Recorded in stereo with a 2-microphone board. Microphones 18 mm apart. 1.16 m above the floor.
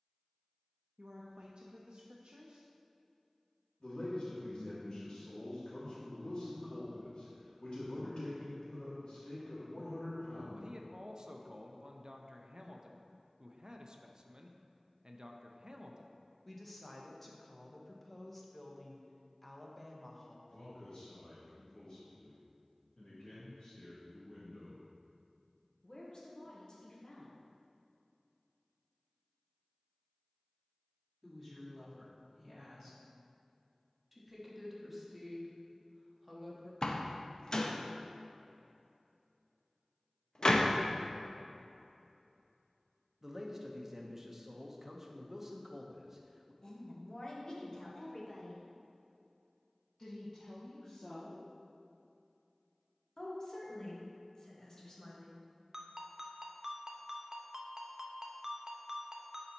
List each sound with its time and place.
1.0 s a woman speaking: 75° right (ahead or behind), 0.6 m
3.8 s a man speaking: 60° left (ahead or behind), 2 m
10.6 s a man speaking: 40° right (ahead or behind), 0.6 m
16.4 s a woman speaking: 10° left (ahead or behind), 0.9 m
20.5 s a man speaking: 45° left (ahead or behind), 1.7 m
25.8 s a woman speaking: 50° left (ahead or behind), 1.1 m
31.2 s a woman speaking: 10° left (ahead or behind), 1.8 m
34.1 s a woman speaking: 5° right (ahead or behind), 1.1 m
36.8 s a door slam: 40° left (ahead or behind), 0.5 m
43.2 s a man speaking: 20° right (ahead or behind), 0.8 m
46.6 s a woman speaking: 40° left (ahead or behind), 1.3 m
50.0 s a woman speaking: 30° left (ahead or behind), 1.2 m
53.2 s a woman speaking: 40° left (ahead or behind), 1.5 m
55.7 s a ringtone: 35° right (ahead or behind), 0.6 m